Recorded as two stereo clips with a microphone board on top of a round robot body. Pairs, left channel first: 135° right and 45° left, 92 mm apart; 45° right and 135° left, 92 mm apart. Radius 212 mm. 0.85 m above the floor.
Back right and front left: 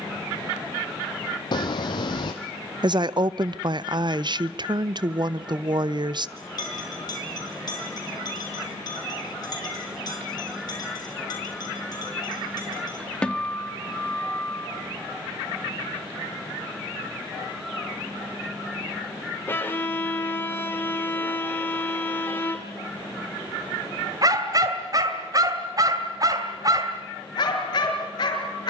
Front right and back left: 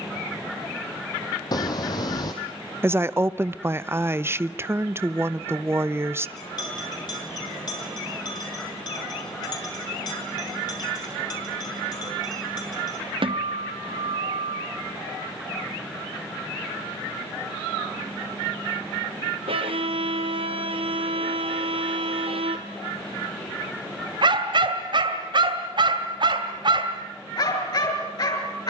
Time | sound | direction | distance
1.5 | footsteps | 95° right | 1.4 m
2.8 | a woman speaking | 75° left | 1.0 m
6.4 | a bell | 90° right | 6.5 m
13.2 | a guitar | 145° left | 2 m
19.5 | a violin | 160° left | 0.6 m
24.2 | a dog barking | 95° left | 2 m
27.4 | a dog barking | 90° right | 5.5 m